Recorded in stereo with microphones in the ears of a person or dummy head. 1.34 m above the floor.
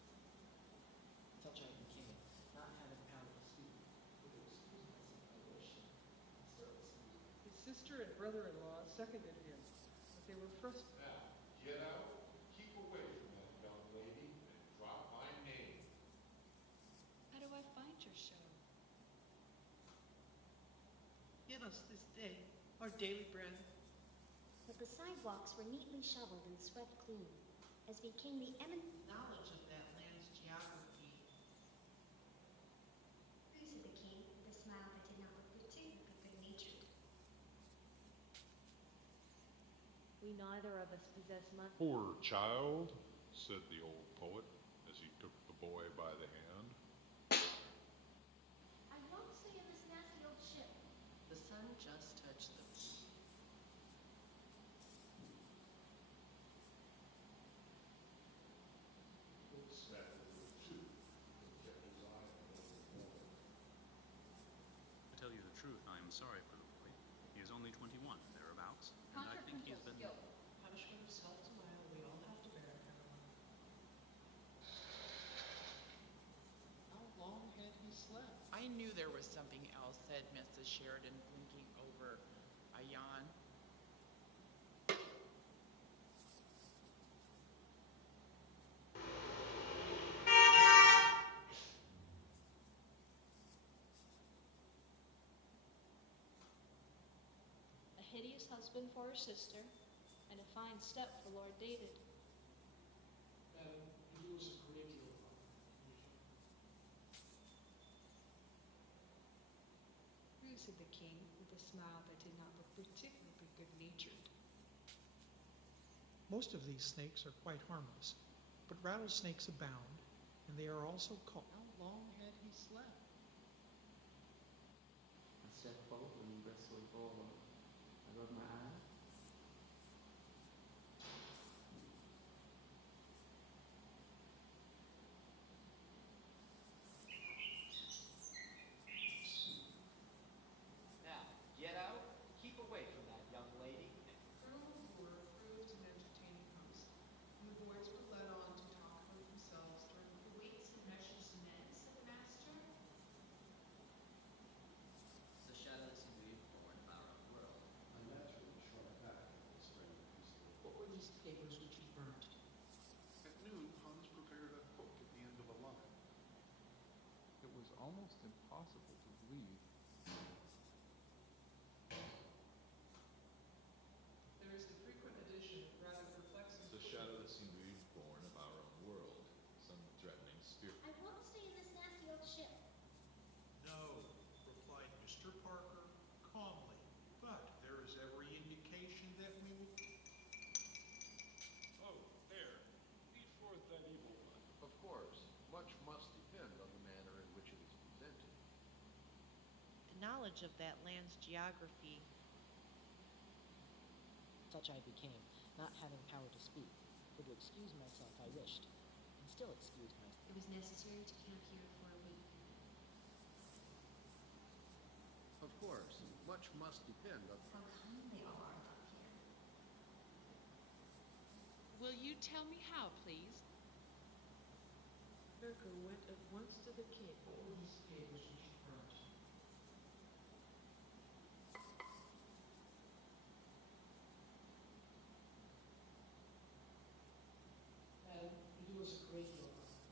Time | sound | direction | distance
1.4 | a man speaking | 35° left (ahead or behind) | 1.9 m
7.5 | a woman speaking | 5° right (ahead or behind) | 2.5 m
10.9 | a man speaking | 50° left (ahead or behind) | 6.5 m
17.3 | a woman speaking | 40° right (ahead or behind) | 1.4 m
21.5 | a man speaking | 5° left (ahead or behind) | 2 m
24.7 | a woman speaking | 15° right (ahead or behind) | 1.8 m
28.9 | a woman speaking | 90° right | 5 m
33.5 | a woman speaking | 80° left | 6.5 m
40.2 | a woman speaking | 30° right (ahead or behind) | 0.6 m
41.8 | a man speaking | 30° right (ahead or behind) | 0.7 m
47.3 | a snare drum | 50° left (ahead or behind) | 0.7 m
48.9 | a woman speaking | 75° right (ahead or behind) | 1.8 m
51.3 | a woman speaking | 85° right | 2.5 m
52.7 | a clunk | 70° left (ahead or behind) | 7 m
59.5 | a man speaking | 25° left (ahead or behind) | 9.5 m
65.1 | a man speaking | 75° left (ahead or behind) | 0.6 m
69.1 | a woman speaking | 20° left (ahead or behind) | 2.0 m
70.5 | a woman speaking | 85° right | 6 m
74.6 | a sliding door | 65° right (ahead or behind) | 2.5 m
76.9 | a woman speaking | 30° left (ahead or behind) | 2 m
78.5 | a woman speaking | 55° right (ahead or behind) | 1.0 m
84.9 | a snare drum | 50° right (ahead or behind) | 0.9 m
89.0 | a car horn | 50° left (ahead or behind) | 2.5 m
91.5 | breathing | 40° right (ahead or behind) | 9 m
98.0 | a woman speaking | 30° left (ahead or behind) | 1.3 m
103.5 | a man speaking | 35° left (ahead or behind) | 10 m
110.4 | a woman speaking | 30° left (ahead or behind) | 1.9 m
116.3 | a man speaking | 20° right (ahead or behind) | 0.5 m
121.5 | a woman speaking | 65° right (ahead or behind) | 0.8 m
125.4 | a man speaking | 45° right (ahead or behind) | 1.4 m
131.0 | a gunshot | 20° left (ahead or behind) | 6 m
137.1 | a bird | 50° right (ahead or behind) | 3 m
141.0 | a man speaking | 10° right (ahead or behind) | 3 m
144.4 | a woman speaking | 65° left (ahead or behind) | 6.5 m
150.2 | a woman speaking | 75° left (ahead or behind) | 8 m
155.4 | a man speaking | 75° left (ahead or behind) | 2 m
157.9 | a man speaking | 30° left (ahead or behind) | 9 m
160.6 | a woman speaking | 30° right (ahead or behind) | 3.5 m
163.2 | a man speaking | centre (ahead or behind) | 2.5 m
167.4 | a man speaking | 20° left (ahead or behind) | 0.7 m
170.1 | a door slam | 55° left (ahead or behind) | 6 m
174.4 | a woman speaking | 85° right | 4.5 m
176.6 | a man speaking | 20° right (ahead or behind) | 1.3 m
180.8 | a woman speaking | 55° left (ahead or behind) | 3.5 m
183.6 | a man speaking | 80° left | 2 m
189.8 | cutlery clinking | 60° left (ahead or behind) | 1.4 m
191.8 | a man speaking | 75° right (ahead or behind) | 2 m
194.6 | a man speaking | 10° left (ahead or behind) | 1.5 m
199.9 | a woman speaking | 40° right (ahead or behind) | 0.5 m
204.5 | a man speaking | 30° left (ahead or behind) | 0.5 m
210.3 | a woman speaking | 80° left | 1.4 m
215.4 | a man speaking | 60° right (ahead or behind) | 0.6 m
217.5 | a woman speaking | 60° right (ahead or behind) | 6 m
221.7 | a woman speaking | 55° left (ahead or behind) | 0.5 m
225.4 | a woman speaking | 10° left (ahead or behind) | 1.9 m
227.2 | a woman speaking | 30° right (ahead or behind) | 7.5 m
231.5 | frying | centre (ahead or behind) | 2 m
238.0 | a man speaking | 10° left (ahead or behind) | 8 m